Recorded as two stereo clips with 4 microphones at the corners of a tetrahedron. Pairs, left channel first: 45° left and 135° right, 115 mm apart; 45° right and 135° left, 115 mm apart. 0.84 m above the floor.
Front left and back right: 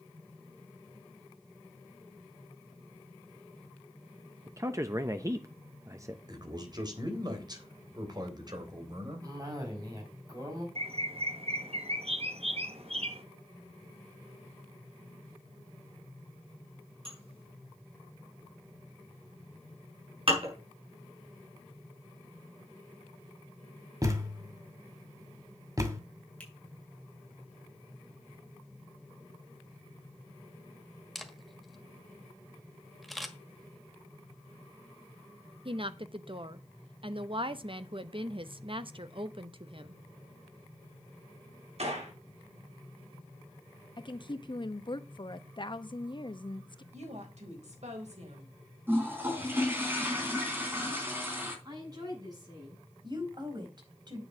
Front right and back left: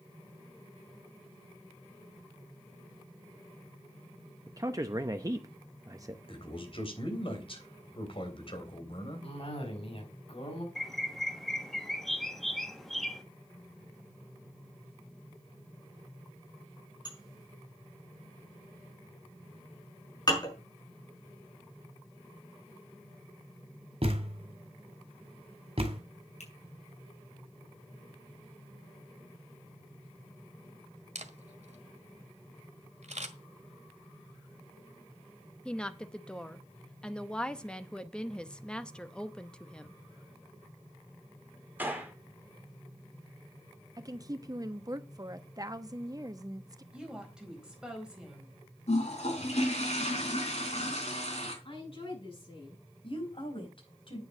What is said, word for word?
The counters were in a heap, I said. It was just midnight, replied the charcoal burner. Madre mía, ¿cómo? He knocked at the door, and the wise man who had been his master opened to him. I can keep you in work for a thousand years and... You ought to expose him. I enjoyed this scene. You owe it to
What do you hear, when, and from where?
4.5 s a man speaking: 175° left, 0.7 m
6.3 s a man speaking: 80° right, 3.5 m
9.2 s a cough: 80° right, 5 m
10.8 s a bird: 135° right, 1.2 m
17.1 s dishes clattering: 95° right, 5.5 m
24.0 s a thud: 170° left, 2 m
26.4 s a finger snap: 35° right, 6.5 m
31.1 s a camera shutter: 135° left, 1.4 m
35.6 s a woman speaking: 125° right, 0.8 m
41.8 s a gunshot: 150° right, 3 m
44.0 s a woman speaking: 85° left, 0.9 m
46.9 s a woman speaking: 140° right, 4 m
48.9 s a toilet flushing: 65° right, 3.5 m
51.6 s a woman speaking: 80° right, 7.5 m
53.0 s a woman speaking: 85° right, 4.5 m